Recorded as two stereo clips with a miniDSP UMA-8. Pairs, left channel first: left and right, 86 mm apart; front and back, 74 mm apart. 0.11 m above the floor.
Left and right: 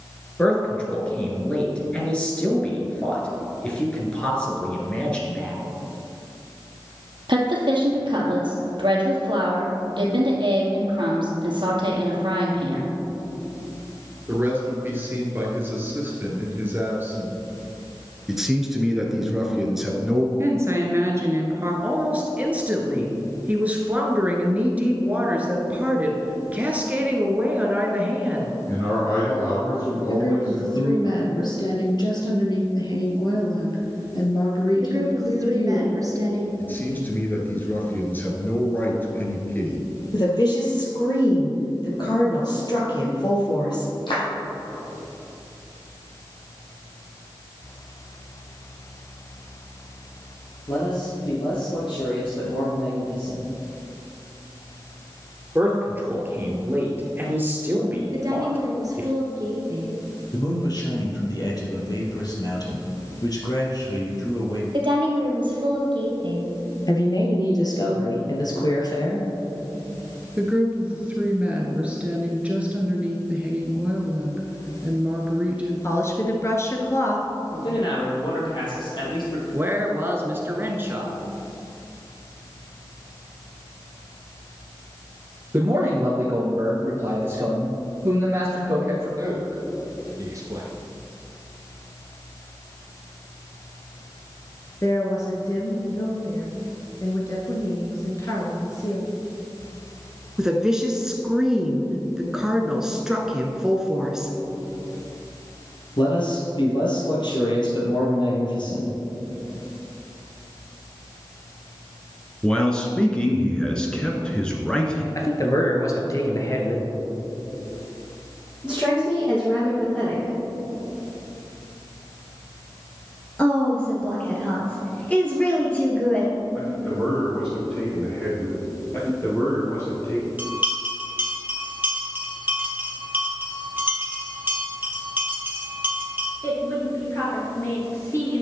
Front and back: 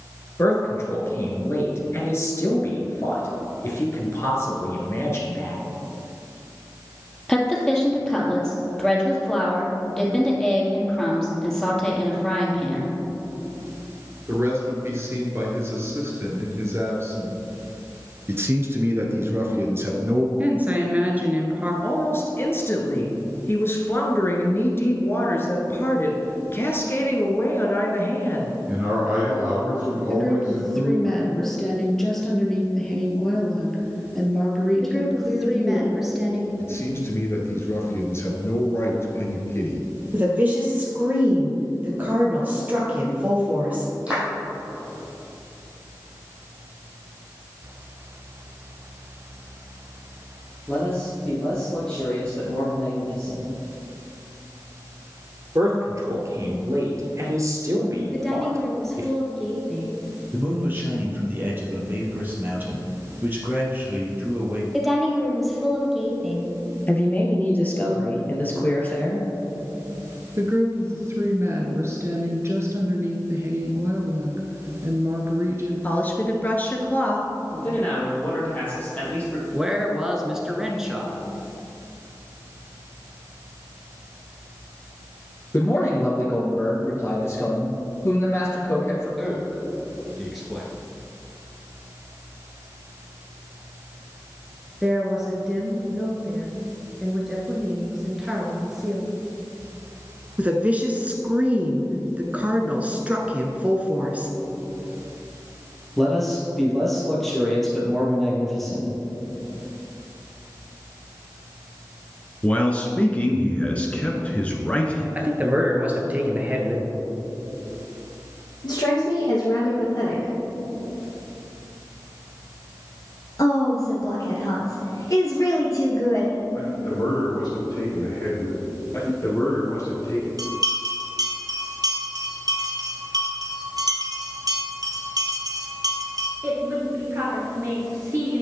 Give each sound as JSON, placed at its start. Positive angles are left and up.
{"t": 0.4, "sound": "a man speaking", "azimuth_deg": 20, "distance_m": 2.0}
{"t": 7.3, "sound": "a woman speaking", "azimuth_deg": -80, "distance_m": 2.5}
{"t": 14.3, "sound": "a man speaking", "azimuth_deg": -145, "distance_m": 2.0}
{"t": 18.3, "sound": "a man speaking", "azimuth_deg": -175, "distance_m": 1.3}
{"t": 20.4, "sound": "a woman speaking", "azimuth_deg": -125, "distance_m": 1.4}
{"t": 21.8, "sound": "a woman speaking", "azimuth_deg": -30, "distance_m": 1.4}
{"t": 28.7, "sound": "a man speaking", "azimuth_deg": 115, "distance_m": 2.5}
{"t": 30.1, "sound": "a woman speaking", "azimuth_deg": 85, "distance_m": 2.0}
{"t": 34.8, "sound": "a woman speaking", "azimuth_deg": -95, "distance_m": 1.6}
{"t": 36.6, "sound": "a man speaking", "azimuth_deg": 30, "distance_m": 1.6}
{"t": 40.1, "sound": "a woman speaking", "azimuth_deg": 115, "distance_m": 3.0}
{"t": 44.1, "sound": "a clap", "azimuth_deg": 110, "distance_m": 3.5}
{"t": 50.7, "sound": "a man speaking", "azimuth_deg": 75, "distance_m": 3.0}
{"t": 55.5, "sound": "a man speaking", "azimuth_deg": -150, "distance_m": 2.0}
{"t": 58.1, "sound": "a woman speaking", "azimuth_deg": -85, "distance_m": 1.5}
{"t": 60.3, "sound": "a man speaking", "azimuth_deg": 120, "distance_m": 2.5}
{"t": 64.7, "sound": "a woman speaking", "azimuth_deg": -90, "distance_m": 2.5}
{"t": 66.9, "sound": "a man speaking", "azimuth_deg": 60, "distance_m": 1.9}
{"t": 70.4, "sound": "a woman speaking", "azimuth_deg": -160, "distance_m": 1.4}
{"t": 75.8, "sound": "a woman speaking", "azimuth_deg": 55, "distance_m": 1.3}
{"t": 77.5, "sound": "a man speaking", "azimuth_deg": 65, "distance_m": 3.5}
{"t": 79.5, "sound": "a man speaking", "azimuth_deg": -105, "distance_m": 1.2}
{"t": 85.5, "sound": "a man speaking", "azimuth_deg": -40, "distance_m": 1.9}
{"t": 89.2, "sound": "a man speaking", "azimuth_deg": -95, "distance_m": 2.0}
{"t": 94.8, "sound": "a woman speaking", "azimuth_deg": 100, "distance_m": 1.5}
{"t": 100.4, "sound": "a woman speaking", "azimuth_deg": -160, "distance_m": 1.1}
{"t": 106.0, "sound": "a man speaking", "azimuth_deg": 85, "distance_m": 2.5}
{"t": 112.4, "sound": "a man speaking", "azimuth_deg": 30, "distance_m": 1.2}
{"t": 115.2, "sound": "a man speaking", "azimuth_deg": 120, "distance_m": 1.5}
{"t": 118.6, "sound": "a woman speaking", "azimuth_deg": 5, "distance_m": 3.0}
{"t": 123.4, "sound": "a woman speaking", "azimuth_deg": 15, "distance_m": 1.9}
{"t": 126.5, "sound": "a man speaking", "azimuth_deg": 5, "distance_m": 3.5}
{"t": 128.9, "sound": "a man speaking", "azimuth_deg": 35, "distance_m": 2.0}
{"t": 130.4, "sound": "a bell", "azimuth_deg": -160, "distance_m": 1.5}
{"t": 136.4, "sound": "a woman speaking", "azimuth_deg": 135, "distance_m": 2.5}